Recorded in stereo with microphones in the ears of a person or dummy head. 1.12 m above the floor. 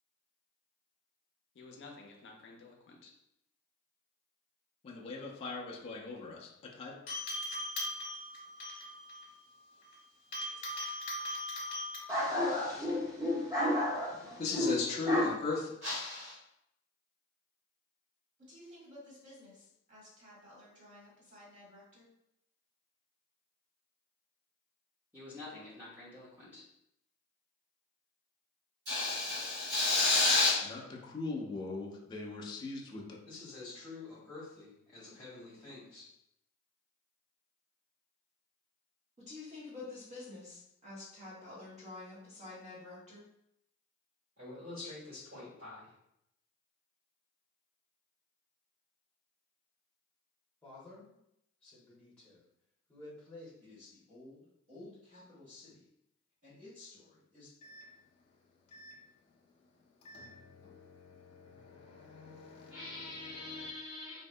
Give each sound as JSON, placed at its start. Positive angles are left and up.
{"t": 1.6, "sound": "a man speaking", "side_deg": 55, "distance_m": 0.6}
{"t": 4.8, "sound": "a man speaking", "side_deg": 30, "distance_m": 0.5}
{"t": 7.1, "sound": "a doorbell", "side_deg": 35, "distance_m": 1.1}
{"t": 12.1, "sound": "a dog barking", "side_deg": -20, "distance_m": 0.9}
{"t": 14.4, "sound": "a man speaking", "side_deg": 30, "distance_m": 0.6}
{"t": 15.8, "sound": "a whoosh", "side_deg": -70, "distance_m": 1.7}
{"t": 18.4, "sound": "a woman speaking", "side_deg": -45, "distance_m": 1.7}
{"t": 25.1, "sound": "a man speaking", "side_deg": -15, "distance_m": 0.7}
{"t": 28.9, "sound": "a hiss", "side_deg": -65, "distance_m": 2.0}
{"t": 30.6, "sound": "a man speaking", "side_deg": 20, "distance_m": 0.7}
{"t": 33.2, "sound": "a man speaking", "side_deg": 0, "distance_m": 1.5}
{"t": 39.2, "sound": "a woman speaking", "side_deg": -40, "distance_m": 1.3}
{"t": 44.4, "sound": "a man speaking", "side_deg": -55, "distance_m": 2.0}
{"t": 50.6, "sound": "a man speaking", "side_deg": 5, "distance_m": 1.1}
{"t": 53.6, "sound": "a man speaking", "side_deg": -50, "distance_m": 1.9}
{"t": 57.6, "sound": "a microwave", "side_deg": 35, "distance_m": 0.6}
{"t": 62.7, "sound": "a squeak", "side_deg": 0, "distance_m": 1.2}